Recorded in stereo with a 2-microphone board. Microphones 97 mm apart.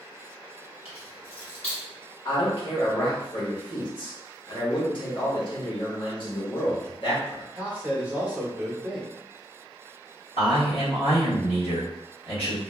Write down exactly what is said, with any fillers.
I don't care a rap for your feasts, and I wouldn't take all the tender young lambs in the world at that price. That is also a good thing. I am Iron Kneader, and should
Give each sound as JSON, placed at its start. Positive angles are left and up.
{"t": 0.8, "sound": "keys jangling", "side_deg": 75, "distance_m": 1.0}
{"t": 2.2, "sound": "a man speaking", "side_deg": 55, "distance_m": 1.3}
{"t": 7.5, "sound": "a man speaking", "side_deg": -15, "distance_m": 0.9}
{"t": 10.4, "sound": "a man speaking", "side_deg": 70, "distance_m": 1.6}